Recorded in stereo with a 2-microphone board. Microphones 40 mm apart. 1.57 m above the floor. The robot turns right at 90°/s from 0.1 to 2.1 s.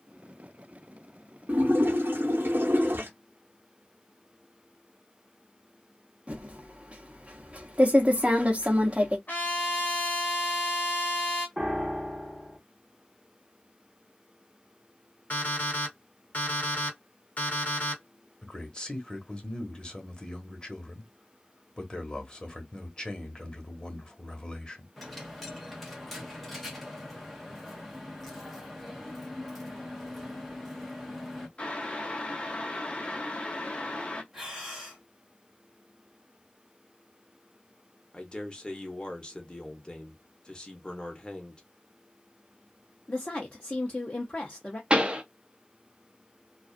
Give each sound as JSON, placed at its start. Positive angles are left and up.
{"t": 1.5, "sound": "a splash", "azimuth_deg": -130, "distance_m": 0.7}
{"t": 6.3, "sound": "typing on a keyboard", "side_deg": -35, "distance_m": 0.7}
{"t": 9.3, "sound": "a trumpet", "side_deg": 50, "distance_m": 1.8}
{"t": 11.6, "sound": "a piano", "side_deg": -5, "distance_m": 1.0}
{"t": 15.3, "sound": "an alarm clock", "side_deg": 45, "distance_m": 1.9}
{"t": 18.4, "sound": "a man speaking", "side_deg": 25, "distance_m": 0.9}
{"t": 25.0, "sound": "a dropped coin", "side_deg": 5, "distance_m": 1.0}
{"t": 31.6, "sound": "boiling", "side_deg": 35, "distance_m": 0.6}
{"t": 34.3, "sound": "breathing", "side_deg": 0, "distance_m": 1.8}
{"t": 38.1, "sound": "a man speaking", "side_deg": 25, "distance_m": 0.8}
{"t": 43.1, "sound": "a woman speaking", "side_deg": 40, "distance_m": 0.6}
{"t": 44.9, "sound": "a pop", "side_deg": -25, "distance_m": 0.6}